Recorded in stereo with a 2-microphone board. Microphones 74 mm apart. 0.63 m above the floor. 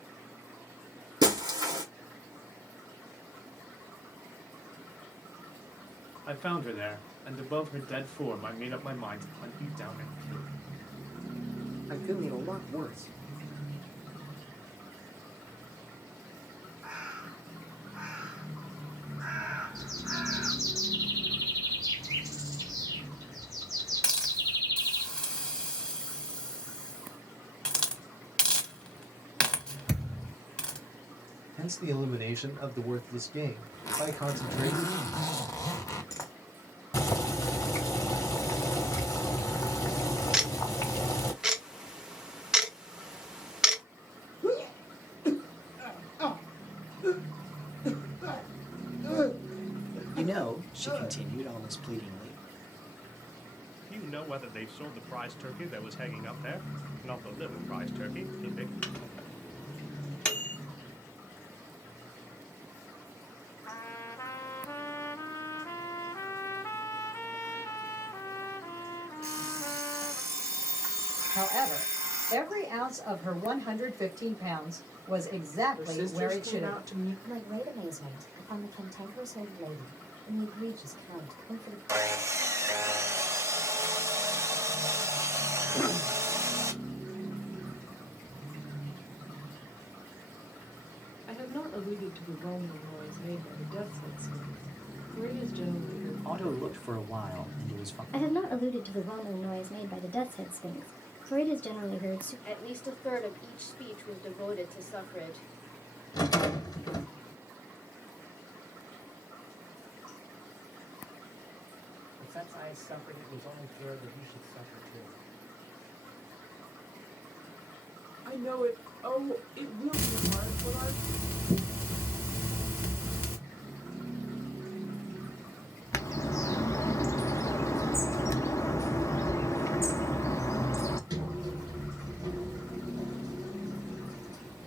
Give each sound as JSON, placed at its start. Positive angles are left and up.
{"t": 1.2, "sound": "breaking glass", "side_deg": -75, "distance_m": 1.1}
{"t": 6.3, "sound": "a man speaking", "side_deg": 10, "distance_m": 1.1}
{"t": 11.9, "sound": "a man speaking", "side_deg": -40, "distance_m": 1.0}
{"t": 16.8, "sound": "a bird", "side_deg": -15, "distance_m": 0.9}
{"t": 19.8, "sound": "a bird", "side_deg": -60, "distance_m": 2.0}
{"t": 24.0, "sound": "a hiss", "side_deg": 10, "distance_m": 1.2}
{"t": 29.9, "sound": "a thud", "side_deg": 5, "distance_m": 1.0}
{"t": 31.6, "sound": "a man speaking", "side_deg": -35, "distance_m": 1.2}
{"t": 33.7, "sound": "a zipper", "side_deg": 50, "distance_m": 0.8}
{"t": 36.9, "sound": "boiling", "side_deg": 45, "distance_m": 1.3}
{"t": 40.3, "sound": "ticking", "side_deg": -10, "distance_m": 0.6}
{"t": 44.4, "sound": "a shout", "side_deg": 35, "distance_m": 0.7}
{"t": 50.1, "sound": "a man speaking", "side_deg": -5, "distance_m": 0.8}
{"t": 53.9, "sound": "a man speaking", "side_deg": 0, "distance_m": 0.5}
{"t": 58.8, "sound": "a microwave", "side_deg": 20, "distance_m": 0.9}
{"t": 63.7, "sound": "a trumpet", "side_deg": 40, "distance_m": 0.5}
{"t": 69.2, "sound": "an alarm clock", "side_deg": -50, "distance_m": 2.0}
{"t": 71.3, "sound": "a woman speaking", "side_deg": -55, "distance_m": 1.5}
{"t": 75.8, "sound": "a woman speaking", "side_deg": -55, "distance_m": 1.9}
{"t": 77.2, "sound": "a woman speaking", "side_deg": -60, "distance_m": 1.8}
{"t": 81.9, "sound": "sawing", "side_deg": -40, "distance_m": 0.5}
{"t": 85.7, "sound": "a cough", "side_deg": 35, "distance_m": 1.3}
{"t": 91.3, "sound": "a woman speaking", "side_deg": 20, "distance_m": 1.4}
{"t": 96.2, "sound": "a man speaking", "side_deg": -10, "distance_m": 1.0}
{"t": 98.1, "sound": "a woman speaking", "side_deg": 25, "distance_m": 1.1}
{"t": 102.5, "sound": "a woman speaking", "side_deg": 20, "distance_m": 1.2}
{"t": 106.1, "sound": "a rattle", "side_deg": 70, "distance_m": 0.8}
{"t": 112.2, "sound": "a man speaking", "side_deg": -60, "distance_m": 1.9}
{"t": 118.2, "sound": "a woman speaking", "side_deg": -45, "distance_m": 1.1}
{"t": 119.9, "sound": "a thud", "side_deg": -35, "distance_m": 1.4}
{"t": 125.9, "sound": "a bird", "side_deg": 45, "distance_m": 0.5}
{"t": 131.1, "sound": "a sliding door", "side_deg": -70, "distance_m": 1.8}